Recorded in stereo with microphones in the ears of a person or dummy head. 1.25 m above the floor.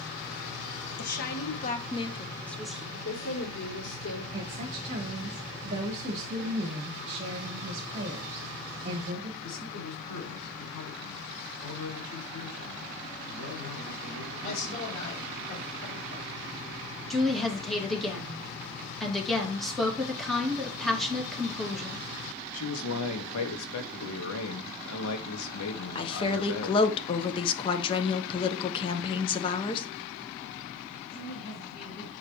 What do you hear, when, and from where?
1.0 s a woman speaking: 60° left (ahead or behind), 1.3 m; by 2.8 s 10° right (ahead or behind), 0.9 m
2.9 s a woman speaking: 90° left, 3.5 m
4.3 s a woman speaking: 40° right (ahead or behind), 1.4 m
9.4 s a man speaking: 35° left (ahead or behind), 5 m
14.4 s a man speaking: 55° left (ahead or behind), 4.5 m
17.1 s a woman speaking: centre (ahead or behind), 2 m
22.5 s a man speaking: 85° left, 1.5 m
25.9 s a woman speaking: 25° left (ahead or behind), 1.0 m
31.1 s a woman speaking: 75° left (ahead or behind), 3.5 m